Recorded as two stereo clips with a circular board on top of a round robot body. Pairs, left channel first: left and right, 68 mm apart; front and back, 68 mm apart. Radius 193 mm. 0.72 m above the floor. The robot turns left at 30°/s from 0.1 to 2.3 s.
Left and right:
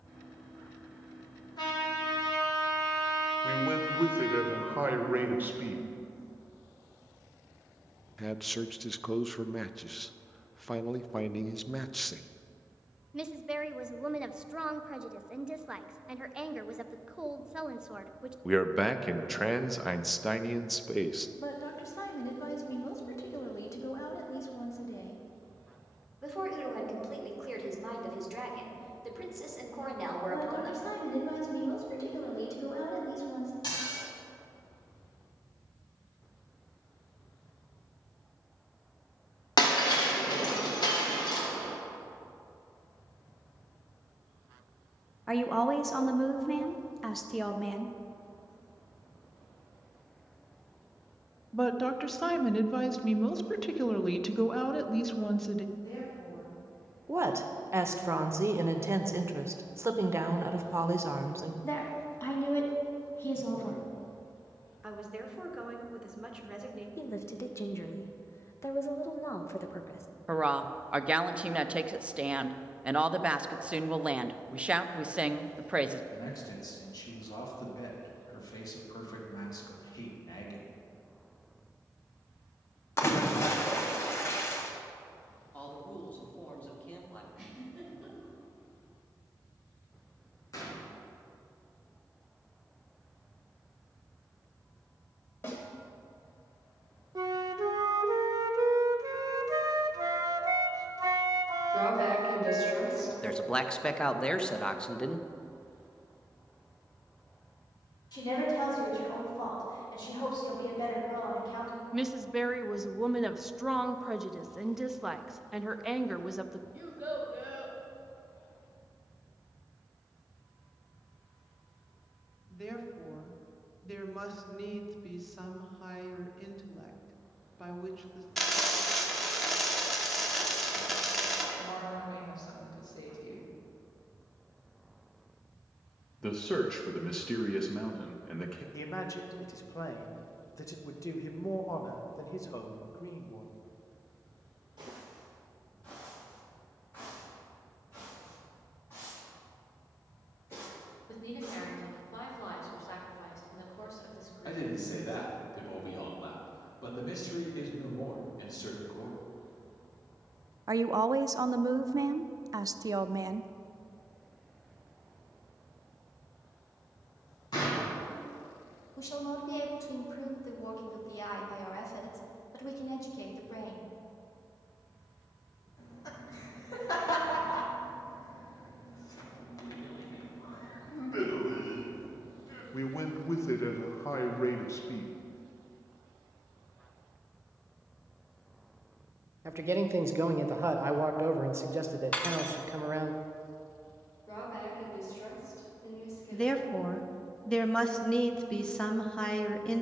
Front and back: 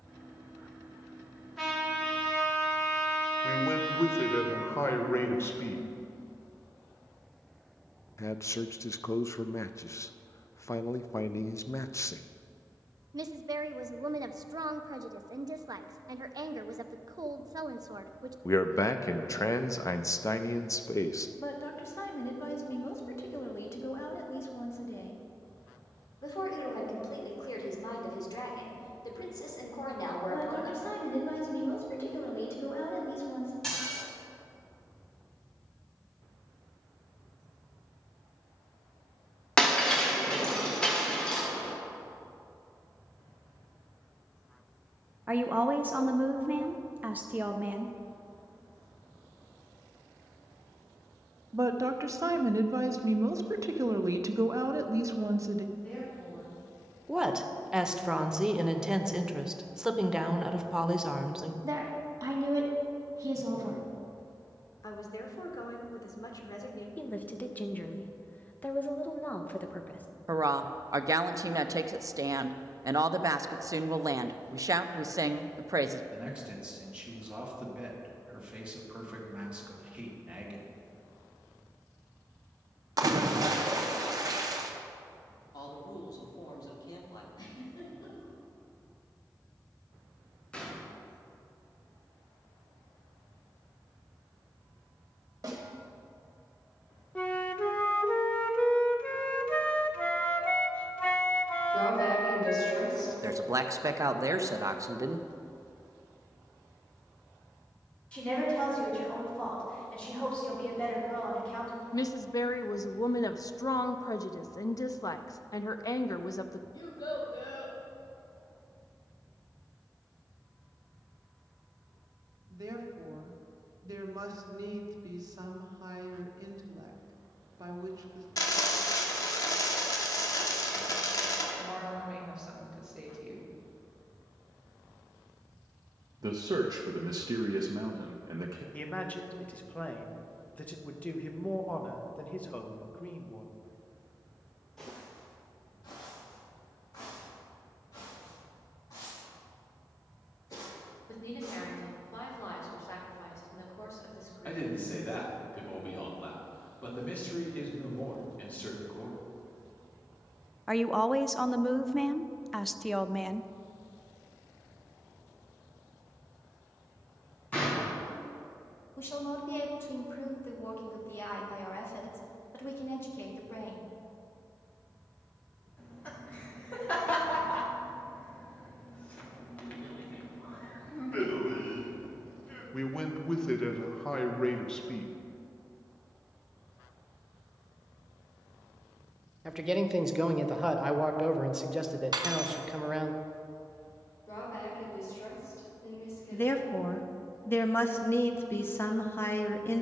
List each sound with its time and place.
1.6 s a trumpet: 90° left, 2 m; by 4.4 s 65° left, 2 m
3.4 s a man speaking: 35° right, 1.2 m
8.2 s a man speaking: straight ahead, 0.6 m
13.1 s a woman speaking: 165° right, 0.6 m
18.4 s a man speaking: straight ahead, 0.7 m
21.4 s a woman speaking: 45° left, 1.4 m
26.2 s a woman speaking: 5° right, 1.8 m
30.3 s a woman speaking: 50° left, 2.5 m
33.6 s dishes clattering: 80° left, 3.5 m
39.6 s breaking glass: 75° left, 1.5 m
45.3 s a woman speaking: 175° left, 0.8 m
51.5 s a woman speaking: 175° left, 0.8 m
55.8 s a woman speaking: 65° left, 3 m
57.1 s a woman speaking: 105° right, 1.0 m
61.6 s a woman speaking: 145° left, 1.9 m
64.8 s a woman speaking: 10° right, 1.5 m
67.0 s a woman speaking: 55° left, 1.0 m
70.3 s a woman speaking: 160° right, 0.6 m
76.1 s a man speaking: 105° left, 1.9 m
83.0 s a splash: 145° left, 0.6 m
85.5 s a man speaking: 20° left, 1.8 m
87.3 s a giggle: straight ahead, 3 m
90.5 s a gunshot: 70° left, 2 m
95.4 s a snare drum: 145° left, 1.6 m
97.2 s a flute: 70° right, 0.8 m
101.7 s a woman speaking: straight ahead, 3 m
103.2 s a man speaking: 165° left, 0.8 m
108.1 s a woman speaking: 75° left, 3 m
111.9 s a woman speaking: 5° right, 0.6 m
116.7 s a child speaking: 15° right, 1.7 m
122.5 s a woman speaking: straight behind, 1.4 m
128.4 s frying: 5° left, 1.7 m
131.5 s a woman speaking: 100° left, 2 m
136.2 s a man speaking: 170° left, 0.8 m
138.7 s a man speaking: 65° left, 1.2 m
144.8 s footsteps: 80° right, 0.8 m; by 151.6 s 35° left, 9 m
151.1 s a woman speaking: 45° left, 2 m
154.4 s a man speaking: 65° left, 2.5 m
160.7 s a woman speaking: 90° right, 0.5 m
167.5 s a gunshot: 70° left, 3 m
169.0 s a woman speaking: 55° left, 1.7 m
175.8 s laughter: 65° left, 2.5 m
182.7 s a man speaking: 75° left, 1.0 m
189.4 s a man speaking: 100° right, 1.0 m
192.1 s cutlery clinking: 160° left, 0.6 m
194.3 s a woman speaking: 45° left, 4 m
196.3 s a woman speaking: 20° left, 1.1 m